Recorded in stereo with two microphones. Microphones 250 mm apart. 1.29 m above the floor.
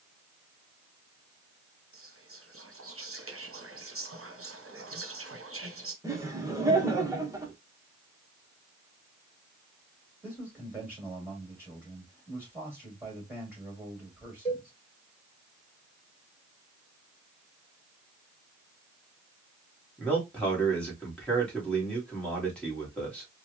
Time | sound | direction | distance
1.9 | whispering | 60° right (ahead or behind) | 1.0 m
6.0 | laughter | 10° right (ahead or behind) | 1.4 m
10.2 | a man speaking | 10° right (ahead or behind) | 3 m
14.4 | a cowbell | 20° left (ahead or behind) | 2 m
20.0 | a man speaking | 5° left (ahead or behind) | 2 m